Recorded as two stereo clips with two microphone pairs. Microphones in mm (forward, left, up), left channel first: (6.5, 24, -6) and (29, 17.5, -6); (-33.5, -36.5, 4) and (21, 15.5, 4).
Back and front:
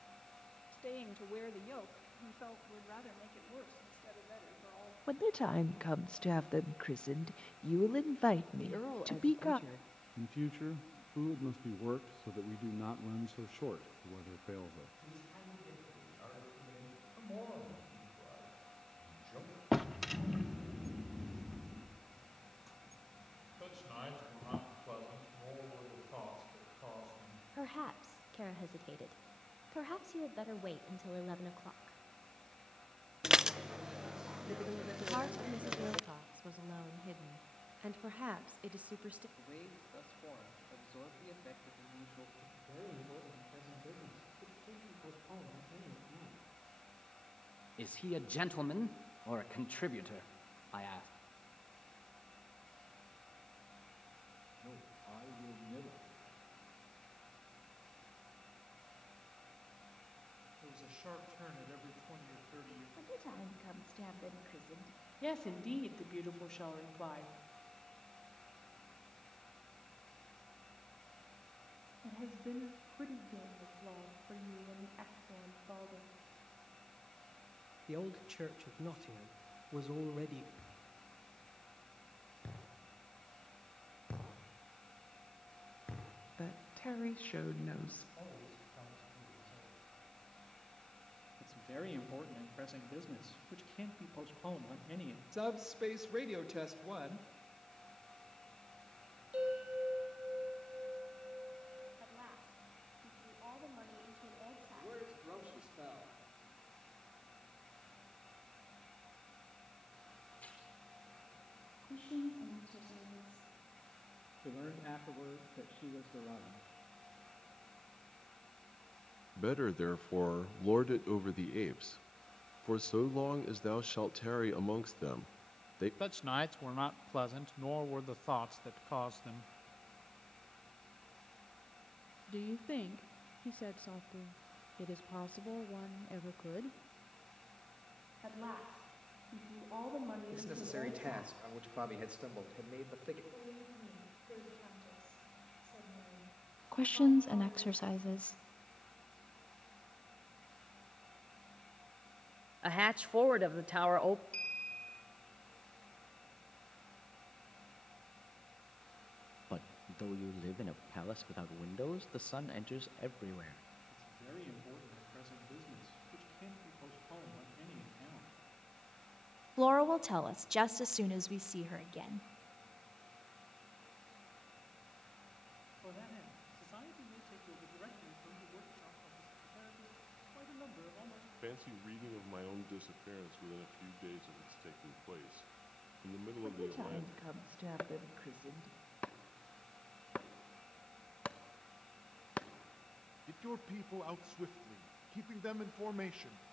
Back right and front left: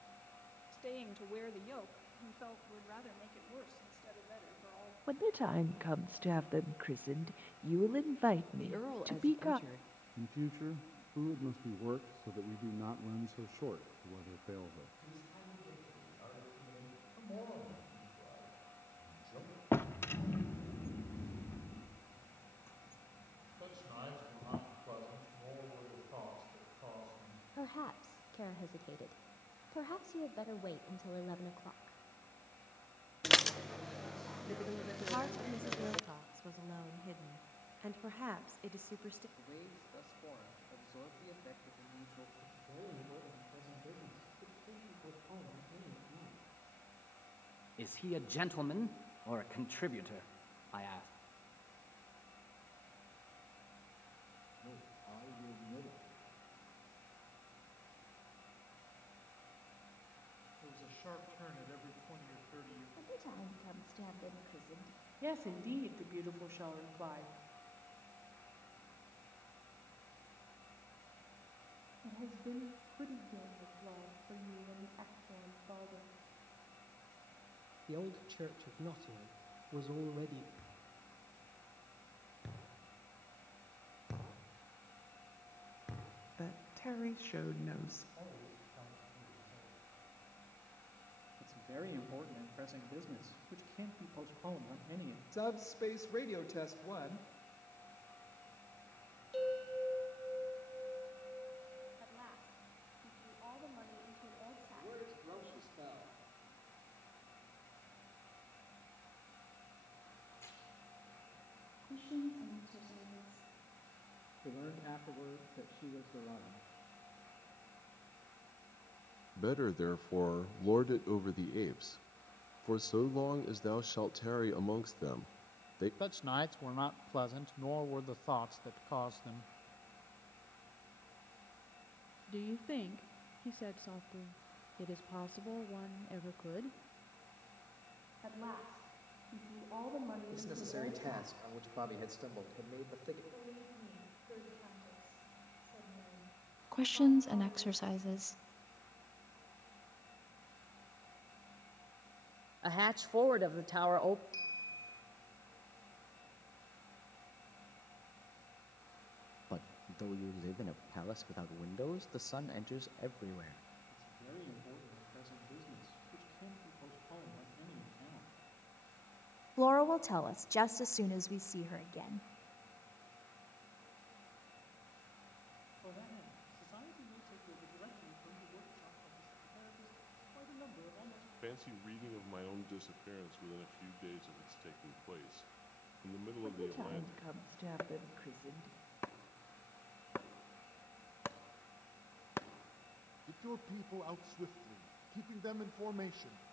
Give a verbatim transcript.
staying to wear the yoke, he felt would rather make it worse instead of better for all. When the time comes to have them christened, you will invite me the Earl to be God. In future, food must be worked so that we do not run so short the weather fails us. These tiny victories are made a moral joke. Such nights were not pleasant, nor were the thoughts that crossed him. Perhaps, Kara hesitated. Perhaps you had better wait until eleven o'clock. Part of Missus Wilcox was alone, hidden, and perhaps it is superstition. The waves thus formed absorb the effect of the neutral. It's very important pressing business, which can't be postponed indefinitely. Is he a gentleman or a contributor? I asked. No, I will never. There was a sharp turn at every twenty or thirty years. When the time comes to have them christened. Yes, indeed, the beautiful shell replied. It has been a pretty game of love for you and the excellent Balder. The old church of Nottingham was already... But Terry showed no... Always promised to be so. It's very important and pressing business, which can't be postponed on any... Subspace radio test one. At last, he threw all the money into an old sack. Where's Grouch's fell? Pushing into days. He learned afterward that she was Delilah. Better, therefore, lord it over the apes, for so long as thou shalt tarry amongst them, they... Such nights were not pleasant, nor were the thoughts that caused them. Do you think, he said softly, it is possible one ever could? At last, he threw all the money... This necessary task on which Bobby had stumbled had made the thicket... Believe me, good countess, said Mary. Questions and exercises. A hatch forward of the tower opened. But though you live in a palace without windows, the sun enters everywhere. It's very important at present business, which can't be postponed on any account. Flora will tell us just as soon as we see her again. For that end, society may take over directly from the workshop of the psychotherapist quite a number of almost... Fancy reading of my own disappearance within a few days of its taking place. In the middle of the Atlantic. When the time comes to have them christened. Get your people out swiftly, keeping them in formation.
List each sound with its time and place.
0.7 s a woman speaking: 145° left, 1.0 m
5.1 s a woman speaking: 110° left, 0.6 m
8.6 s a woman speaking: 130° left, 1.2 m
10.2 s a man speaking: 80° left, 0.7 m
15.0 s a man speaking: 155° right, 8.5 m
17.2 s a man speaking: 135° right, 8 m
19.7 s a drawer: 105° right, 0.6 m
23.6 s a man speaking: 65° left, 6.5 m
27.6 s a woman speaking: 105° right, 1.0 m
33.2 s dishes clattering: 55° right, 0.5 m
35.0 s a woman speaking: 20° right, 1.4 m
39.4 s a man speaking: 175° right, 3 m
42.4 s a man speaking: 40° left, 4 m
47.8 s a man speaking: 160° left, 1.1 m
54.6 s a man speaking: 145° right, 2.5 m
60.6 s a man speaking: 65° right, 2.5 m
63.0 s a woman speaking: 155° right, 3 m
65.2 s a woman speaking: 100° left, 2.5 m
72.0 s a woman speaking: 25° left, 2.5 m
77.9 s a man speaking: 50° left, 1.5 m
80.6 s a thud: 130° left, 6.5 m
86.4 s a woman speaking: 165° left, 1.4 m
88.2 s a man speaking: 105° left, 6.5 m
91.4 s a man speaking: 90° left, 2.5 m
95.3 s a woman speaking: 90° right, 2 m
99.3 s a bell: 45° right, 6 m
102.0 s a woman speaking: 25° right, 4 m
104.7 s a man speaking: 30° left, 5 m
110.3 s tearing paper: 170° left, 5.5 m
111.8 s a woman speaking: 155° left, 3.5 m
114.4 s a man speaking: 165° right, 1.9 m
119.4 s a man speaking: 150° right, 0.5 m
126.0 s a man speaking: 135° right, 0.5 m
132.3 s a woman speaking: 155° left, 0.7 m
138.2 s a woman speaking: 5° right, 4 m
140.3 s a man speaking: 15° left, 2.5 m
143.3 s a woman speaking: 115° left, 7.5 m
146.7 s a woman speaking: 135° left, 0.5 m
152.6 s a woman speaking: 15° left, 0.7 m
154.3 s a clink: 175° right, 3.5 m
159.5 s a man speaking: 170° right, 0.8 m
163.9 s a man speaking: 130° right, 3.5 m
169.6 s a woman speaking: 85° right, 0.7 m
175.8 s a man speaking: 140° right, 3.5 m
181.4 s a man speaking: 35° right, 1.2 m
186.4 s a woman speaking: 25° right, 2 m
187.8 s chopping: 170° left, 1.0 m
193.3 s a man speaking: 35° left, 1.0 m